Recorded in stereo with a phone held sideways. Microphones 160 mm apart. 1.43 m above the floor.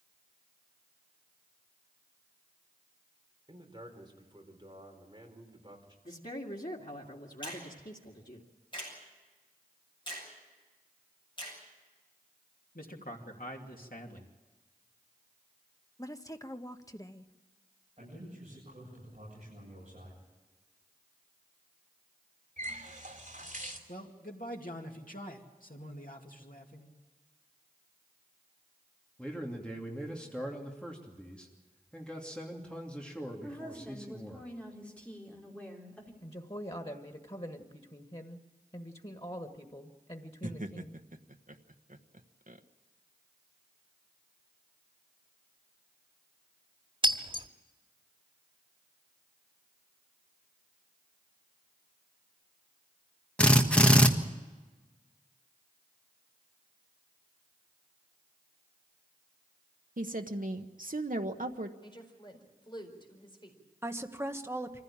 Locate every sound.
3.5 s a man speaking: 30° right (ahead or behind), 4 m
6.0 s a woman speaking: 65° left (ahead or behind), 2 m
7.4 s a finger snap: 30° left (ahead or behind), 8 m
12.8 s a man speaking: 70° left (ahead or behind), 3 m
16.0 s a woman speaking: 20° left (ahead or behind), 1.1 m
18.0 s a man speaking: 45° right (ahead or behind), 9 m
22.6 s a running tap: 60° right (ahead or behind), 2.5 m
23.9 s a man speaking: 70° left (ahead or behind), 2.5 m
29.2 s a man speaking: 5° left (ahead or behind), 2.5 m
33.4 s a woman speaking: 10° left (ahead or behind), 5 m
36.2 s a woman speaking: 45° left (ahead or behind), 1.5 m
40.4 s laughter: 60° right (ahead or behind), 1.2 m
47.0 s breaking glass: 35° right (ahead or behind), 1.3 m
53.4 s a drill: 5° left (ahead or behind), 1.5 m
60.0 s a woman speaking: 65° right (ahead or behind), 1.0 m
61.8 s a woman speaking: 30° left (ahead or behind), 4.5 m
63.8 s a woman speaking: 15° right (ahead or behind), 1.4 m